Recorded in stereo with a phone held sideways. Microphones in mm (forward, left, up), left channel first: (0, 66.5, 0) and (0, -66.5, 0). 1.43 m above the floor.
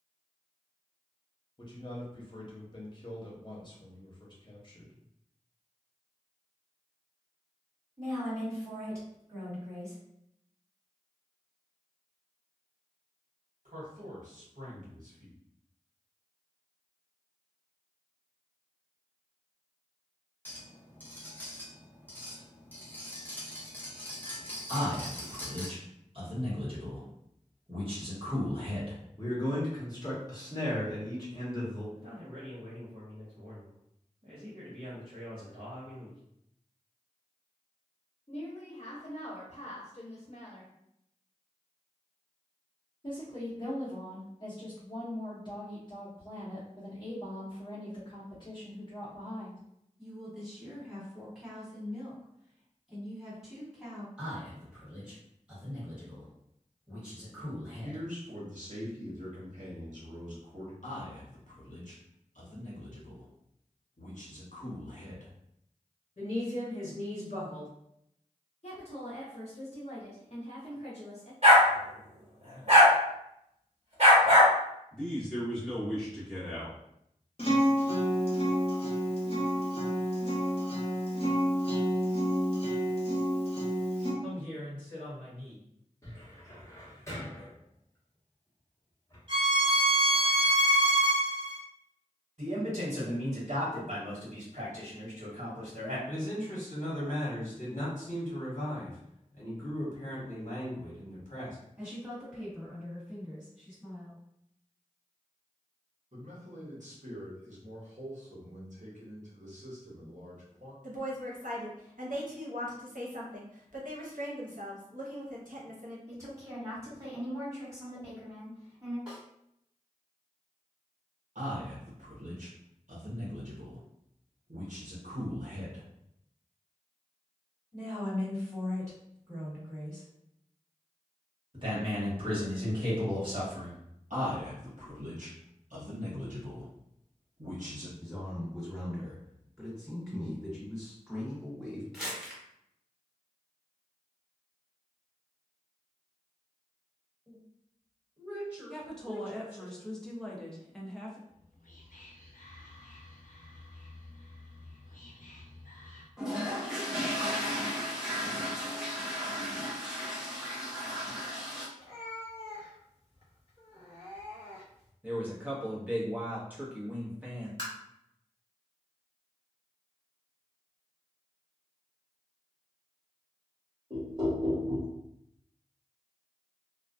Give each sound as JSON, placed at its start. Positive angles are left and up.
{"t": 1.6, "sound": "a man speaking", "side_deg": 35, "distance_m": 0.6}
{"t": 8.0, "sound": "a woman speaking", "side_deg": -20, "distance_m": 1.4}
{"t": 13.7, "sound": "a man speaking", "side_deg": -75, "distance_m": 1.2}
{"t": 20.4, "sound": "a clink", "side_deg": 15, "distance_m": 0.5}
{"t": 24.7, "sound": "a man speaking", "side_deg": -45, "distance_m": 1.2}
{"t": 29.2, "sound": "a man speaking", "side_deg": 25, "distance_m": 0.9}
{"t": 31.9, "sound": "a man speaking", "side_deg": -40, "distance_m": 0.6}
{"t": 38.3, "sound": "a woman speaking", "side_deg": 55, "distance_m": 0.5}
{"t": 43.0, "sound": "a woman speaking", "side_deg": 35, "distance_m": 0.8}
{"t": 50.0, "sound": "a woman speaking", "side_deg": -5, "distance_m": 1.5}
{"t": 54.2, "sound": "a man speaking", "side_deg": -10, "distance_m": 1.4}
{"t": 57.8, "sound": "a man speaking", "side_deg": -70, "distance_m": 1.3}
{"t": 60.8, "sound": "a man speaking", "side_deg": 70, "distance_m": 1.0}
{"t": 66.2, "sound": "a woman speaking", "side_deg": 65, "distance_m": 1.1}
{"t": 68.6, "sound": "a woman speaking", "side_deg": 55, "distance_m": 0.6}
{"t": 71.4, "sound": "a dog barking", "side_deg": -50, "distance_m": 1.6}
{"t": 74.9, "sound": "a man speaking", "side_deg": 5, "distance_m": 1.3}
{"t": 77.4, "sound": "a guitar", "side_deg": 45, "distance_m": 0.8}
{"t": 84.2, "sound": "a woman speaking", "side_deg": -35, "distance_m": 1.3}
{"t": 86.0, "sound": "a cupboard door", "side_deg": 20, "distance_m": 0.9}
{"t": 89.3, "sound": "a violin", "side_deg": -40, "distance_m": 1.0}
{"t": 92.4, "sound": "a man speaking", "side_deg": -65, "distance_m": 1.3}
{"t": 96.1, "sound": "a man speaking", "side_deg": 60, "distance_m": 1.1}
{"t": 101.8, "sound": "a woman speaking", "side_deg": -10, "distance_m": 1.6}
{"t": 106.1, "sound": "a man speaking", "side_deg": -65, "distance_m": 0.9}
{"t": 110.8, "sound": "a woman speaking", "side_deg": -85, "distance_m": 0.8}
{"t": 116.1, "sound": "a woman speaking", "side_deg": -20, "distance_m": 1.5}
{"t": 119.1, "sound": "a snare drum", "side_deg": -10, "distance_m": 1.5}
{"t": 121.3, "sound": "a man speaking", "side_deg": -70, "distance_m": 0.7}
{"t": 127.7, "sound": "a woman speaking", "side_deg": -15, "distance_m": 1.5}
{"t": 131.5, "sound": "a man speaking", "side_deg": -40, "distance_m": 1.3}
{"t": 134.1, "sound": "a man speaking", "side_deg": -70, "distance_m": 0.9}
{"t": 138.0, "sound": "a man speaking", "side_deg": -15, "distance_m": 1.7}
{"t": 141.9, "sound": "crumpling", "side_deg": -5, "distance_m": 1.0}
{"t": 147.3, "sound": "a woman speaking", "side_deg": -10, "distance_m": 1.5}
{"t": 148.7, "sound": "a woman speaking", "side_deg": 5, "distance_m": 0.6}
{"t": 151.3, "sound": "whispering", "side_deg": 80, "distance_m": 0.7}
{"t": 156.2, "sound": "a toilet flushing", "side_deg": -5, "distance_m": 0.6}
{"t": 161.8, "sound": "a cat meowing", "side_deg": 45, "distance_m": 1.0}
{"t": 165.0, "sound": "a man speaking", "side_deg": -10, "distance_m": 0.8}
{"t": 167.6, "sound": "tapping", "side_deg": 40, "distance_m": 1.6}
{"t": 173.9, "sound": "knocking", "side_deg": -35, "distance_m": 0.8}